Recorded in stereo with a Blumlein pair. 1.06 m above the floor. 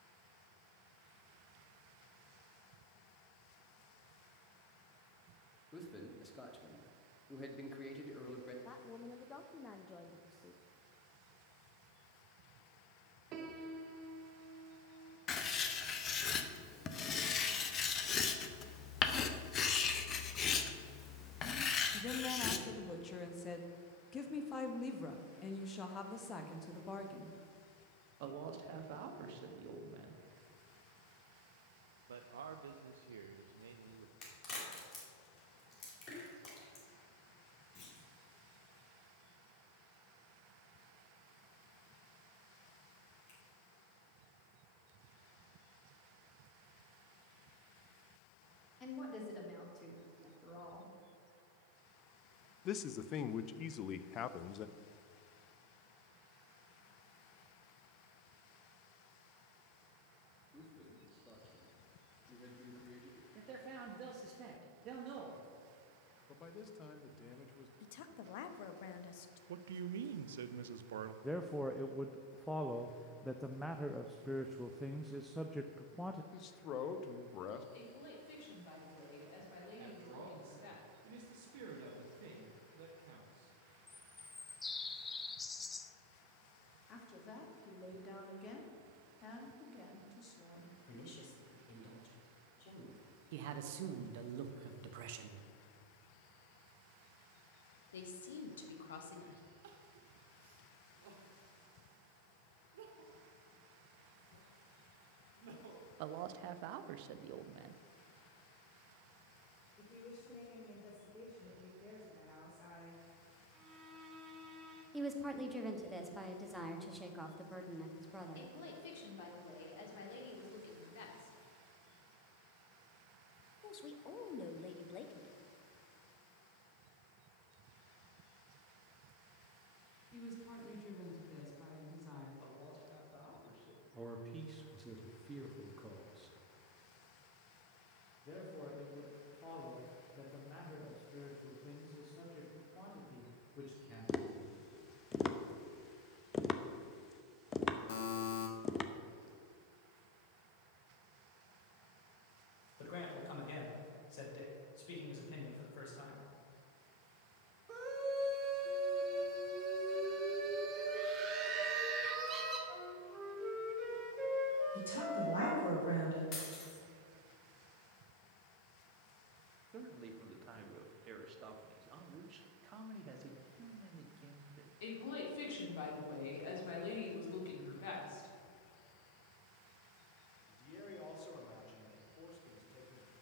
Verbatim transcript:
Ruthven, a Scotchman, who had been created Earl of Brett. That woman of the donkey man joined the pursuit. He then ran after the butcher and said, "Give me five livres, and you shall have the sack into the bargain." "A lost half hour," said the old man. "But our business here is mainly with..." And what does it amount to, after all? This is a thing which easily happens. If they're found, they'll suspect. They'll know. But by this time, the damage was... He tucked the lap robe around us. "What do you mean?" said Missus Bartle. "Therefore, it would follow that the matter of spiritual things is subject to quantity." His throat and breast. A polite fiction, by the way, as my lady was reading the staff. It is the spirit of the thing that counts. After that, he lay down again and began to snore. Maliciously indulgent. He had assumed a look of depression. They seemed to be crossing a A lost half hour, said the old man. If you wish to make any investigation of the affairs in the house, I... He was partly driven to this by a desire to shake off the burden of his brother. A polite fiction, by the way, as my lady was looking for best. Of course, we all know Lady Blakeney. He was partly driven to this by a desire for a lost half hour. Our peace was a fearful cause. Therefore, it would follow that the matter of spiritual things is subject to quantity, which can be. "The grant will come again," said Dick, speaking his opinion for the first time. He tucked the lap robe around it. Thirdly, from the time of Aristophanes onwards, comedy has again and again been... A polite fiction, by the way, as my lady was looking her best. Dieri also imagined that the force was taken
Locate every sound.
5.7 s a man speaking: 10° left, 1.8 m
8.7 s a woman speaking: 20° left, 0.8 m
13.3 s a piano: 35° right, 1.3 m
15.3 s writing: 25° left, 1.0 m
21.9 s a woman speaking: 20° left, 1.3 m
28.2 s a man speaking: 50° right, 1.4 m
32.1 s a man speaking: 65° right, 0.5 m
34.2 s a crack: 30° left, 4.5 m
37.8 s a clunk: 25° left, 4.5 m
43.3 s a finger snap: 50° left, 4 m
48.8 s a woman speaking: 25° left, 3 m
52.6 s a man speaking: 35° left, 0.6 m
60.5 s a man speaking: 10° left, 2.5 m
63.4 s a man speaking: 35° right, 1.9 m
66.3 s a man speaking: 25° left, 1.1 m
67.8 s a woman speaking: 50° left, 1.0 m
69.5 s a man speaking: 60° right, 0.6 m
71.2 s a man speaking: straight ahead, 0.6 m
76.3 s a man speaking: 35° left, 1.0 m
77.7 s a woman speaking: 50° left, 3.5 m
79.8 s a man speaking: 55° right, 1.6 m
83.9 s a bird: 15° left, 0.5 m
86.9 s a woman speaking: 30° left, 2.5 m
90.8 s a woman speaking: 50° left, 3.5 m
93.3 s a man speaking: 50° right, 0.8 m
97.9 s a woman speaking: 65° left, 1.2 m
99.6 s crying: 60° right, 1.4 m
106.0 s a man speaking: 45° right, 0.7 m
109.8 s a woman speaking: 30° left, 3.5 m
113.5 s a violin: 15° right, 1.8 m
114.9 s a woman speaking: 5° right, 1.6 m
118.3 s a woman speaking: 55° left, 2.5 m
123.6 s a woman speaking: 35° left, 1.3 m
130.1 s a woman speaking: 15° left, 3.5 m
132.4 s a man speaking: 40° left, 3 m
133.9 s a man speaking: 10° right, 1.5 m
138.2 s a man speaking: 35° left, 2.5 m
144.1 s tapping: 20° left, 0.7 m
147.9 s a buzzer: 55° left, 1.2 m
152.8 s a man speaking: 55° left, 4 m
157.7 s a scream: 30° right, 2 m
162.7 s a flute: 10° right, 2 m
164.7 s a woman speaking: 70° left, 3.5 m
166.3 s breaking glass: 35° left, 3 m
169.7 s a man speaking: 30° right, 1.5 m
174.8 s a woman speaking: 60° left, 3 m
180.5 s a man speaking: 40° left, 2.5 m